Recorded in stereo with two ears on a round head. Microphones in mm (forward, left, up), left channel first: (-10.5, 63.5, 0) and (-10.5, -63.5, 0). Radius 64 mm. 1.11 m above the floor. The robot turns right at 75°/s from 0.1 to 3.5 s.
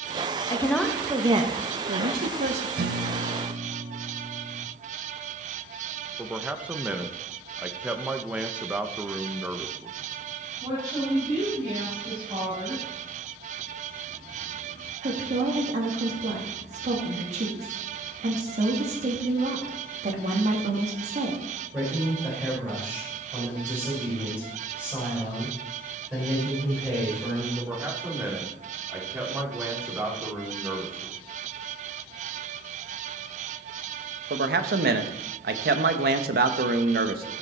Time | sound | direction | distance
0.5 | a woman speaking | 155° left | 1.3 m
2.8 | a guitar | 90° right | 0.9 m
6.2 | a man speaking | 10° right (ahead or behind) | 1.0 m
10.6 | a woman speaking | 25° right (ahead or behind) | 6.5 m
15.0 | a woman speaking | 55° right (ahead or behind) | 1.9 m
21.7 | a man speaking | 10° right (ahead or behind) | 4 m
27.6 | a man speaking | 15° right (ahead or behind) | 3 m
34.3 | a man speaking | 75° right (ahead or behind) | 1.1 m